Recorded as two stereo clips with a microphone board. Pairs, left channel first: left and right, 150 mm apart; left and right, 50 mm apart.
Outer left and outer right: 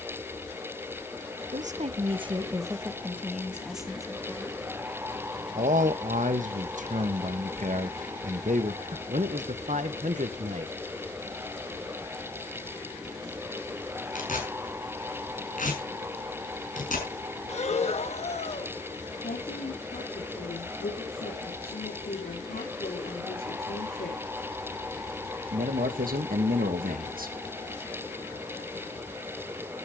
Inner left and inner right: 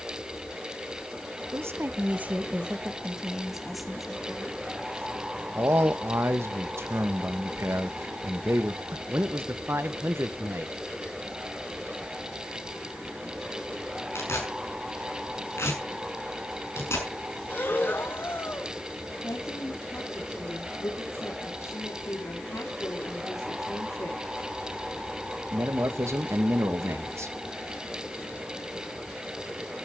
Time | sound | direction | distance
1.5 | a woman speaking | 60° right (ahead or behind) | 1.2 m
5.5 | a man speaking | 60° right (ahead or behind) | 1.3 m
9.1 | a man speaking | 55° right (ahead or behind) | 1.1 m
14.2 | tearing paper | 60° left (ahead or behind) | 5.5 m
17.5 | breathing | 45° left (ahead or behind) | 1.3 m
19.2 | a woman speaking | 85° left | 4 m
25.5 | a man speaking | 70° right (ahead or behind) | 1.6 m